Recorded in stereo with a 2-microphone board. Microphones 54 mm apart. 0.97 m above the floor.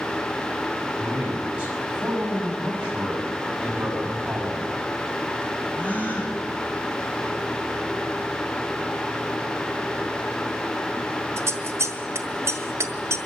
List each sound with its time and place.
1.0 s a man speaking: 20° right (ahead or behind), 5.5 m
5.8 s a gasp: 35° left (ahead or behind), 3.5 m
11.4 s scissors: 60° right (ahead or behind), 1.6 m